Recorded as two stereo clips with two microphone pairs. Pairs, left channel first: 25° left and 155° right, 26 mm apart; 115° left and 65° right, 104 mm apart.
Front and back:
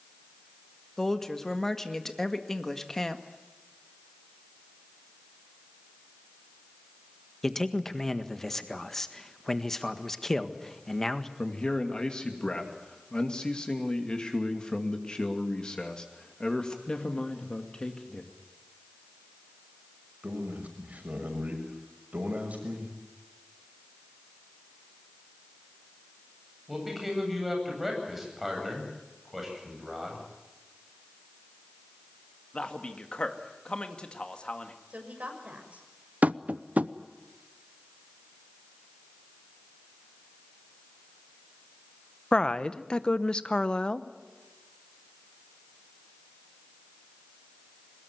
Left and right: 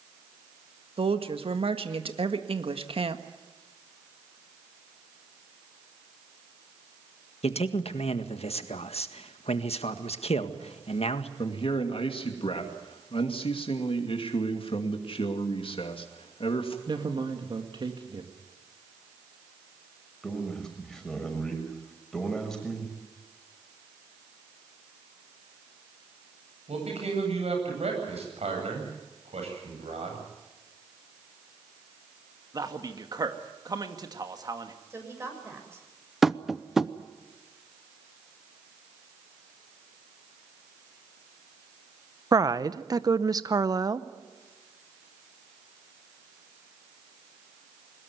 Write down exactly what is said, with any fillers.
Soldiers were marching into every English camp. He had taken command of the Visigoths when his father was killed, and now he... From here an icy breath, unceasingly issuing from the chill recess, ever... Never mind about taking it. Don't ask me, Sir Henry. Don't ask me. What became of you after breakfast, partner? Questioned Rod. That'll be Gurkir, coming to tell us how an... So he got that. Pride, echoed Miss Carlyle.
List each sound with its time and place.
1.0 s a woman speaking: 45° right, 1.7 m
7.4 s a man speaking: 100° left, 1.6 m
11.4 s a man speaking: 85° left, 2.5 m
16.9 s a man speaking: 25° right, 2.5 m
20.2 s a man speaking: 160° right, 6.5 m
26.7 s a man speaking: 70° right, 8.5 m
32.5 s a man speaking: 20° right, 2 m
34.9 s a woman speaking: 135° right, 6.5 m
36.2 s tapping: 150° right, 0.6 m
42.3 s a woman speaking: 20° right, 0.9 m